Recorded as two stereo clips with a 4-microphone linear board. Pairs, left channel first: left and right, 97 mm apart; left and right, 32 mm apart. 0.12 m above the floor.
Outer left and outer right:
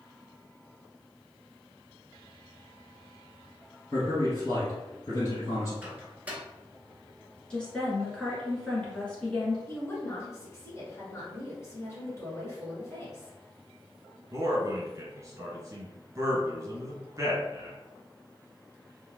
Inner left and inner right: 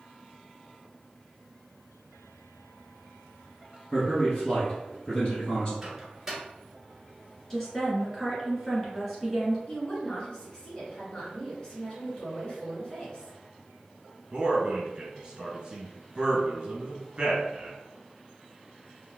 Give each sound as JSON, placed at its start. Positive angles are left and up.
{"t": 3.9, "sound": "a man speaking", "side_deg": 35, "distance_m": 1.9}
{"t": 5.8, "sound": "a microwave", "side_deg": -15, "distance_m": 1.2}
{"t": 7.5, "sound": "a woman speaking", "side_deg": 10, "distance_m": 1.7}
{"t": 9.7, "sound": "a woman speaking", "side_deg": 30, "distance_m": 1.5}
{"t": 14.3, "sound": "a man speaking", "side_deg": -35, "distance_m": 1.2}